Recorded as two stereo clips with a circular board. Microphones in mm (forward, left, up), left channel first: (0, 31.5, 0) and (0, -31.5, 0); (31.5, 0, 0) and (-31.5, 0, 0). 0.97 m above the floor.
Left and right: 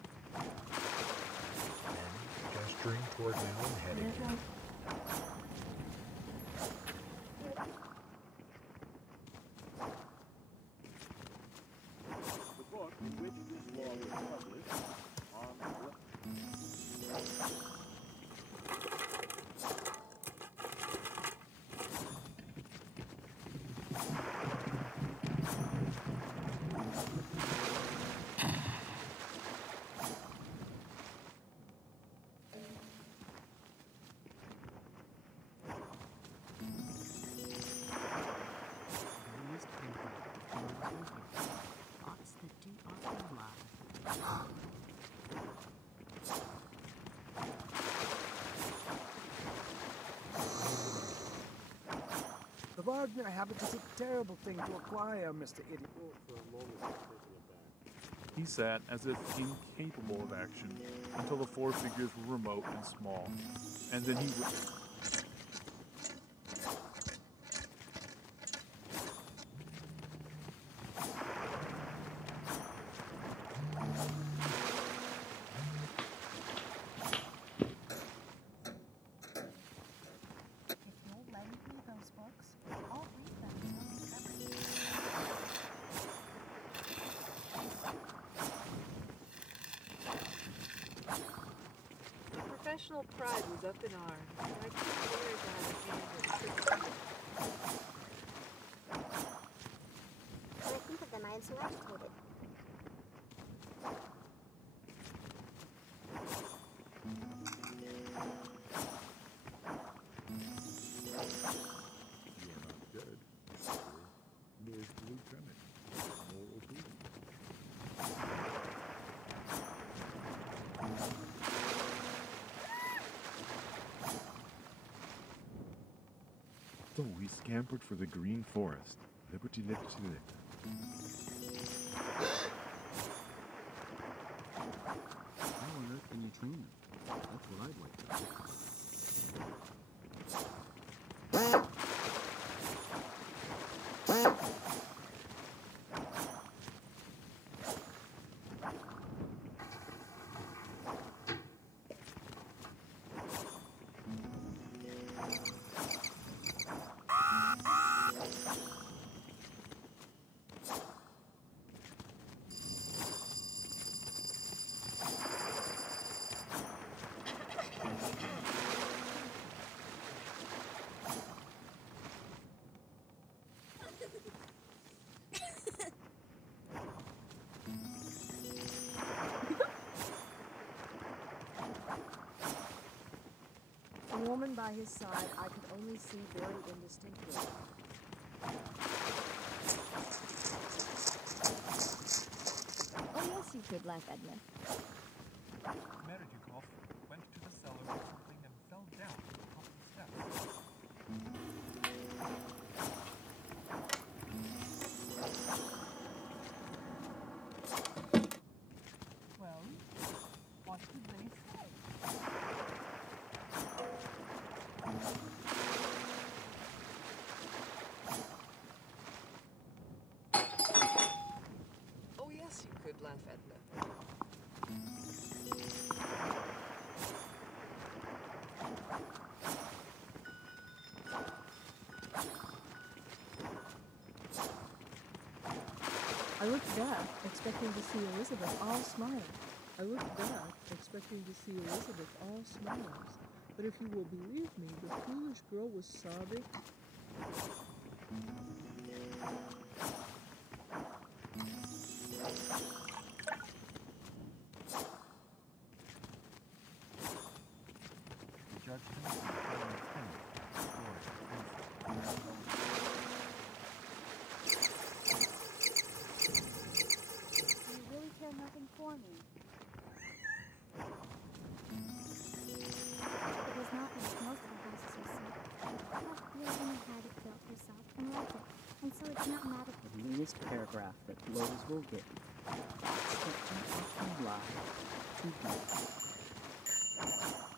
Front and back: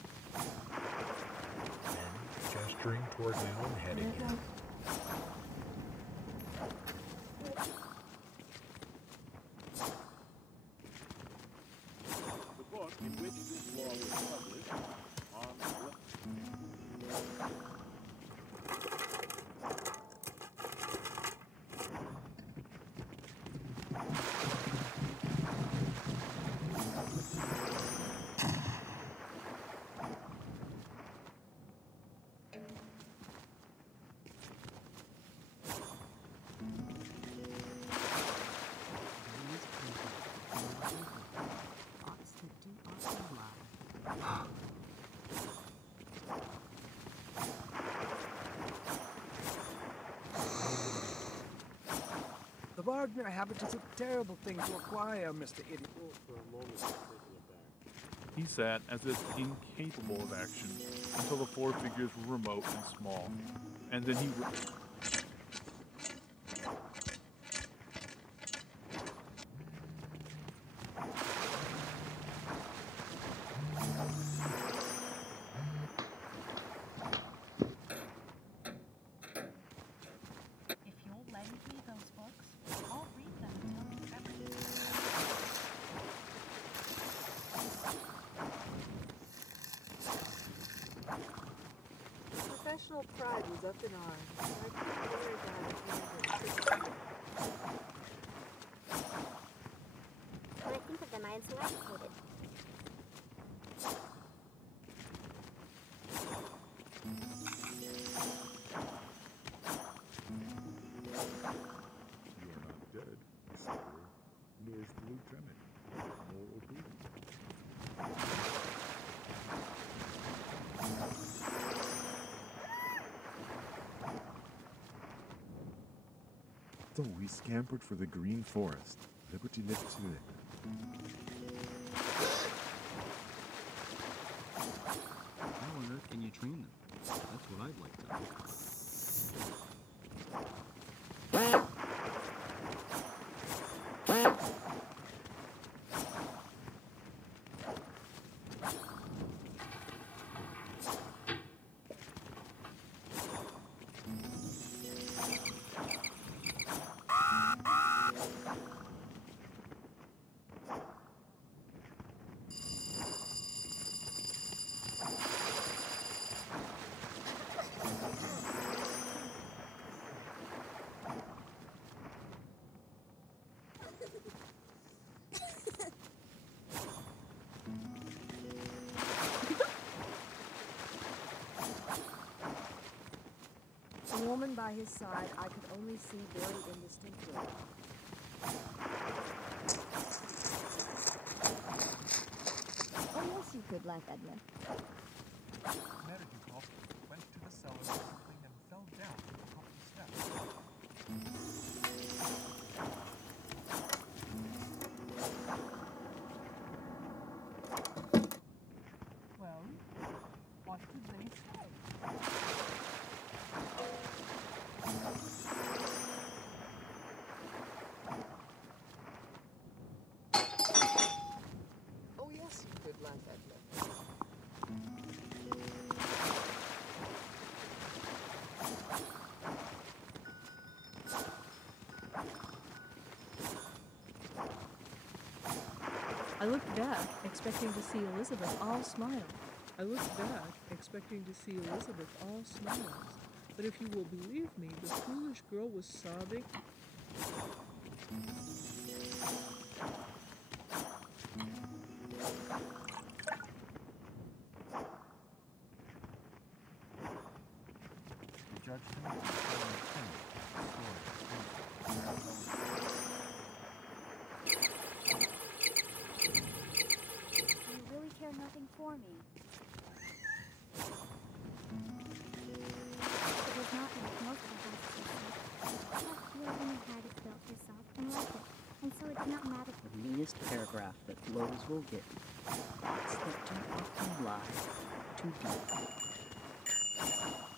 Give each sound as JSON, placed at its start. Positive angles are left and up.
{"t": 1.9, "sound": "a man speaking", "azimuth_deg": -50}
{"t": 3.6, "sound": "a child speaking", "azimuth_deg": -150}
{"t": 12.6, "sound": "a man speaking", "azimuth_deg": 110}
{"t": 14.9, "sound": "a crack", "azimuth_deg": 90}
{"t": 18.3, "sound": "a drawer", "azimuth_deg": -140}
{"t": 22.0, "sound": "cutlery clinking", "azimuth_deg": -160}
{"t": 28.4, "sound": "an explosion", "azimuth_deg": -150}
{"t": 32.5, "sound": "a snare drum", "azimuth_deg": -100}
{"t": 39.2, "sound": "a woman speaking", "azimuth_deg": 180}
{"t": 44.2, "sound": "breathing", "azimuth_deg": -110}
{"t": 50.3, "sound": "snoring", "azimuth_deg": -85}
{"t": 52.8, "sound": "a man speaking", "azimuth_deg": -80}
{"t": 56.0, "sound": "a man speaking", "azimuth_deg": -50}
{"t": 58.4, "sound": "a man speaking", "azimuth_deg": -55}
{"t": 64.5, "sound": "a squeak", "azimuth_deg": -80}
{"t": 69.5, "sound": "a phone buzzing", "azimuth_deg": -110}
{"t": 76.0, "sound": "footsteps", "azimuth_deg": 160}
{"t": 77.9, "sound": "a rattle", "azimuth_deg": 115}
{"t": 80.8, "sound": "a woman speaking", "azimuth_deg": -110}
{"t": 84.5, "sound": "tearing paper", "azimuth_deg": -165}
{"t": 92.3, "sound": "a woman speaking", "azimuth_deg": -15}
{"t": 96.2, "sound": "dripping", "azimuth_deg": -65}
{"t": 100.7, "sound": "a woman speaking", "azimuth_deg": 120}
{"t": 107.5, "sound": "a camera shutter", "azimuth_deg": -120}
{"t": 112.4, "sound": "a man speaking", "azimuth_deg": 135}
{"t": 122.6, "sound": "a baby crying", "azimuth_deg": 40}
{"t": 127.0, "sound": "a man speaking", "azimuth_deg": 150}
{"t": 132.2, "sound": "a gasp", "azimuth_deg": -165}
{"t": 135.4, "sound": "a man speaking", "azimuth_deg": -100}
{"t": 138.5, "sound": "a hiss", "azimuth_deg": -15}
{"t": 141.3, "sound": "a drill", "azimuth_deg": 60}
{"t": 149.6, "sound": "a sliding door", "azimuth_deg": 65}
{"t": 151.9, "sound": "a pop", "azimuth_deg": 140}
{"t": 155.3, "sound": "an alarm", "azimuth_deg": 120}
{"t": 157.1, "sound": "an alarm", "azimuth_deg": -45}
{"t": 162.5, "sound": "a bell", "azimuth_deg": -80}
{"t": 167.1, "sound": "throat clearing", "azimuth_deg": 165}
{"t": 173.8, "sound": "a cough", "azimuth_deg": 0}
{"t": 179.4, "sound": "a giggle", "azimuth_deg": -55}
{"t": 184.1, "sound": "a woman speaking", "azimuth_deg": -50}
{"t": 189.7, "sound": "running footsteps", "azimuth_deg": -40}
{"t": 193.1, "sound": "a woman speaking", "azimuth_deg": -175}
{"t": 196.0, "sound": "a man speaking", "azimuth_deg": 145}
{"t": 201.3, "sound": "ticking", "azimuth_deg": -25}
{"t": 203.9, "sound": "a sliding door", "azimuth_deg": 10}
{"t": 209.4, "sound": "a woman speaking", "azimuth_deg": -135}
{"t": 213.8, "sound": "a snare drum", "azimuth_deg": -45}
{"t": 220.3, "sound": "a doorbell", "azimuth_deg": 60}
{"t": 222.2, "sound": "a woman speaking", "azimuth_deg": 180}
{"t": 223.8, "sound": "knocking", "azimuth_deg": 170}
{"t": 230.2, "sound": "a doorbell", "azimuth_deg": -175}
{"t": 236.4, "sound": "a woman speaking", "azimuth_deg": -95}
{"t": 239.8, "sound": "a woman speaking", "azimuth_deg": -95}
{"t": 246.5, "sound": "a door slam", "azimuth_deg": 120}
{"t": 252.8, "sound": "dripping", "azimuth_deg": -140}
{"t": 258.5, "sound": "a man speaking", "azimuth_deg": -45}
{"t": 264.5, "sound": "an alarm", "azimuth_deg": -120}
{"t": 267.7, "sound": "a woman speaking", "azimuth_deg": 60}
{"t": 269.7, "sound": "a cat meowing", "azimuth_deg": -140}
{"t": 273.5, "sound": "a woman speaking", "azimuth_deg": -120}
{"t": 279.8, "sound": "a woman speaking", "azimuth_deg": -75}
{"t": 285.7, "sound": "a bicycle bell", "azimuth_deg": -80}